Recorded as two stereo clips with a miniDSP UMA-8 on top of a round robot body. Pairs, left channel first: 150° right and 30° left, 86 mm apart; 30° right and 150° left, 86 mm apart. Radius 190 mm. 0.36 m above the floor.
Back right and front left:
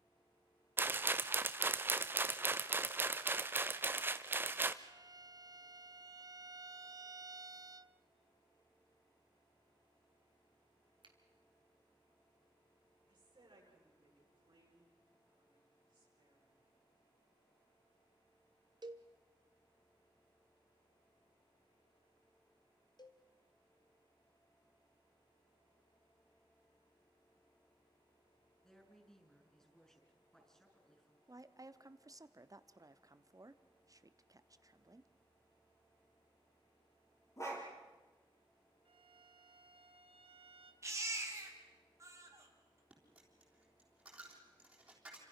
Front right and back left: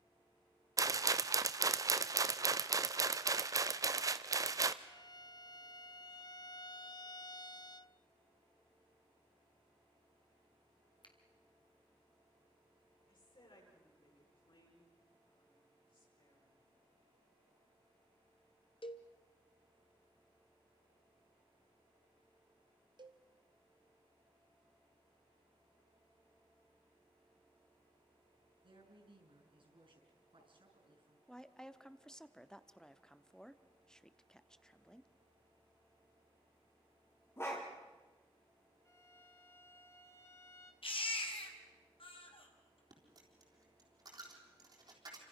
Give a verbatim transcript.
Their Redeemer is worshipped quite separately from... Why, I have come for supper. That's what I have come for, shrieked Ketch, trembling.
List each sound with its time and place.
0.8 s a rattle: 95° left, 0.6 m
4.8 s a violin: 5° right, 0.8 m
11.0 s a finger snap: straight ahead, 3 m
13.1 s a woman speaking: 5° right, 9 m
18.8 s a cowbell: 10° right, 1.4 m
23.0 s a cowbell: 175° left, 1.8 m
28.6 s a woman speaking: 125° left, 6 m
31.3 s a woman speaking: 50° left, 1.3 m
37.4 s a dog barking: 95° right, 4.5 m
38.9 s a violin: 30° left, 1.7 m
40.8 s a baby crying: 30° right, 3.5 m
42.9 s a dropped coin: 105° left, 3.5 m